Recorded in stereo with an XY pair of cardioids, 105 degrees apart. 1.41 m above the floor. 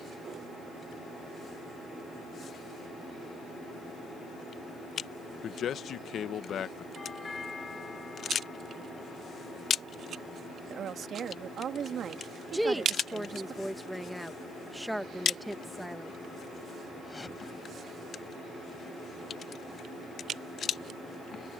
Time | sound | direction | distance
5.4 | a man speaking | 60° left | ?
7.0 | a doorbell | 30° left | ?
10.7 | a woman speaking | 55° right | ?
12.5 | a woman speaking | straight ahead | ?
17.0 | a whoosh | 20° left | ?